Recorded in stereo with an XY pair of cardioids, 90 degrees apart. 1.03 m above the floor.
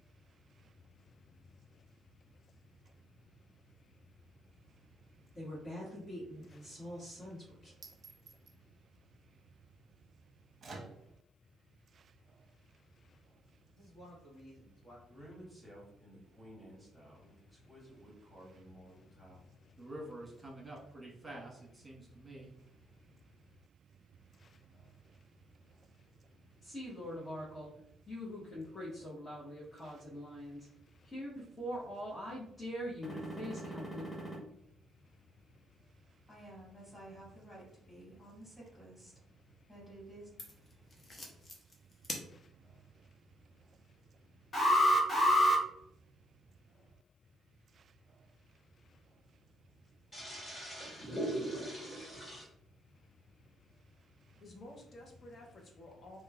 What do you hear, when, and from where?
5.3 s a woman speaking: 50° left, 1.3 m
7.8 s a clink: 40° right, 0.7 m
10.6 s a microwave: 40° right, 0.7 m
13.8 s a man speaking: 50° left, 1.5 m
15.1 s a man speaking: 10° left, 1.9 m
19.8 s a man speaking: 15° right, 1.2 m
26.6 s a woman speaking: 35° left, 0.9 m
33.0 s a gunshot: 5° left, 1.1 m
36.3 s a woman speaking: 10° left, 1.9 m
40.4 s scissors: 45° left, 0.7 m
44.5 s an alarm: 40° left, 1.7 m
50.1 s a toilet flushing: 30° left, 1.8 m
54.4 s a woman speaking: 50° left, 0.7 m